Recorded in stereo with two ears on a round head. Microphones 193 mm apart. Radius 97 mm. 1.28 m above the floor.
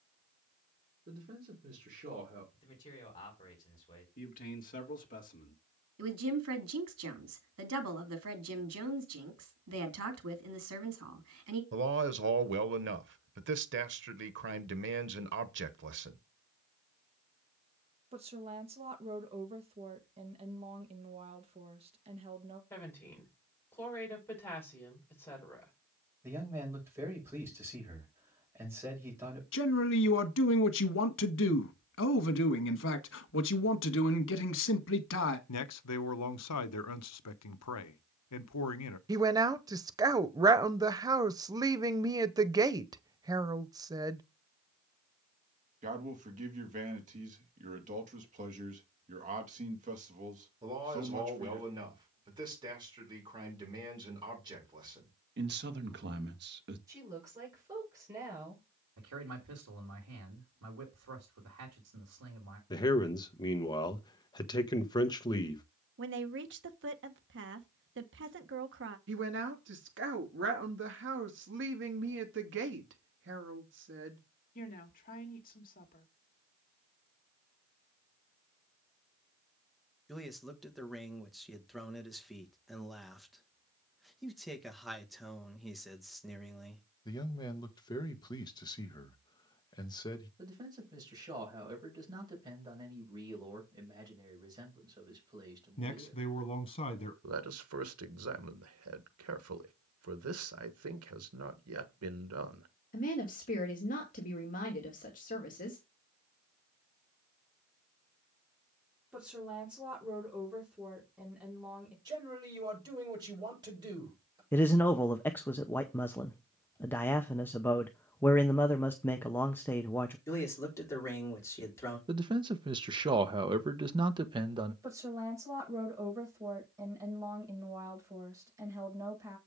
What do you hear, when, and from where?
1.1 s a man speaking: 40° right (ahead or behind), 3.5 m
2.5 s a man speaking: 20° left (ahead or behind), 4 m
4.2 s a man speaking: 40° left (ahead or behind), 2 m
6.0 s a woman speaking: 80° right, 2.5 m
11.7 s a man speaking: 55° right (ahead or behind), 1.1 m
18.1 s a woman speaking: 30° right (ahead or behind), 1.6 m
22.7 s a woman speaking: 10° left (ahead or behind), 6 m
26.2 s a man speaking: 10° right (ahead or behind), 6.5 m
29.5 s a man speaking: 65° left (ahead or behind), 1.4 m
35.5 s a man speaking: 85° left, 0.8 m
39.1 s a woman speaking: 15° right (ahead or behind), 0.7 m
45.8 s a man speaking: 35° right (ahead or behind), 2.5 m
50.6 s a man speaking: 20° right (ahead or behind), 5.5 m
55.4 s a man speaking: 50° right (ahead or behind), 1.5 m
56.9 s a woman speaking: 15° right (ahead or behind), 6 m
59.0 s a man speaking: 80° right, 3 m
62.7 s a man speaking: 20° left (ahead or behind), 1.0 m
66.0 s a woman speaking: 60° right (ahead or behind), 1.3 m
69.1 s a woman speaking: 60° right (ahead or behind), 2.5 m
74.5 s a woman speaking: 40° left (ahead or behind), 2.5 m
80.1 s a man speaking: centre (ahead or behind), 1.4 m
87.0 s a man speaking: 20° left (ahead or behind), 1.4 m
90.4 s a man speaking: 20° right (ahead or behind), 5.5 m
95.8 s a man speaking: 35° left (ahead or behind), 1.0 m
97.2 s a man speaking: 75° right (ahead or behind), 1.4 m
102.9 s a woman speaking: 40° left (ahead or behind), 2.5 m
109.1 s a woman speaking: 5° right (ahead or behind), 4 m
112.0 s a man speaking: 20° right (ahead or behind), 7 m
114.5 s a man speaking: 10° left (ahead or behind), 0.6 m
120.3 s a man speaking: 15° left (ahead or behind), 4 m
122.1 s a man speaking: 20° right (ahead or behind), 0.9 m
124.8 s a woman speaking: 15° right (ahead or behind), 6 m